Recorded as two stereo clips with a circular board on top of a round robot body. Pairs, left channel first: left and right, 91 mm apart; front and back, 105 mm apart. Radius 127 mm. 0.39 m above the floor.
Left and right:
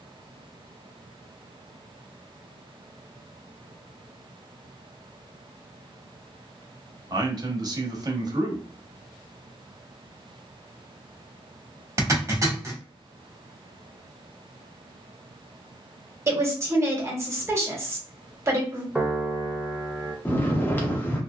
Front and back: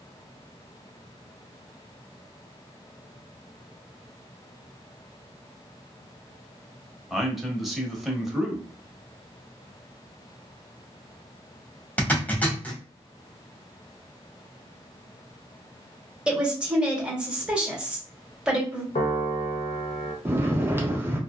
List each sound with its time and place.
7.1 s a man speaking: 90° right, 1.2 m
12.0 s a zipper: 65° right, 1.5 m
16.3 s a woman speaking: 105° right, 1.6 m
18.9 s a piano: straight ahead, 0.8 m
20.2 s snoring: 135° left, 0.9 m